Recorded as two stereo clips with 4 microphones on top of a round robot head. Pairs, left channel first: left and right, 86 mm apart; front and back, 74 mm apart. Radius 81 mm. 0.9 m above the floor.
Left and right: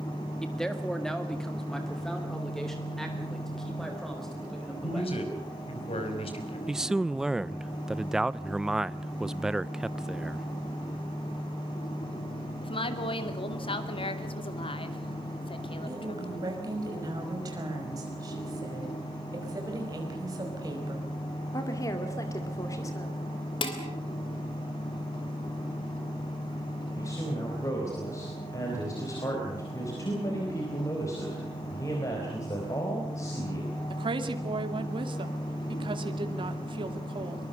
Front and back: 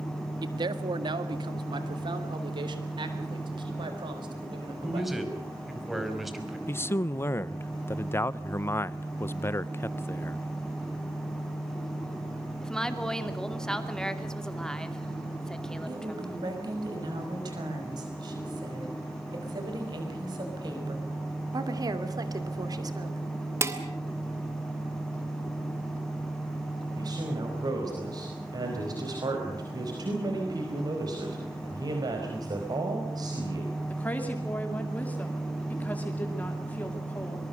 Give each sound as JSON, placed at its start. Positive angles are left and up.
{"t": 0.4, "sound": "a man speaking", "azimuth_deg": 175, "distance_m": 1.8}
{"t": 4.8, "sound": "a man speaking", "azimuth_deg": 95, "distance_m": 5.0}
{"t": 6.7, "sound": "a man speaking", "azimuth_deg": -10, "distance_m": 0.5}
{"t": 12.6, "sound": "a woman speaking", "azimuth_deg": 80, "distance_m": 2.5}
{"t": 15.9, "sound": "a woman speaking", "azimuth_deg": -145, "distance_m": 5.5}
{"t": 21.5, "sound": "a woman speaking", "azimuth_deg": 150, "distance_m": 2.5}
{"t": 23.6, "sound": "dishes clattering", "azimuth_deg": 130, "distance_m": 3.0}
{"t": 27.0, "sound": "a woman speaking", "azimuth_deg": 150, "distance_m": 4.5}
{"t": 33.9, "sound": "a woman speaking", "azimuth_deg": -70, "distance_m": 2.5}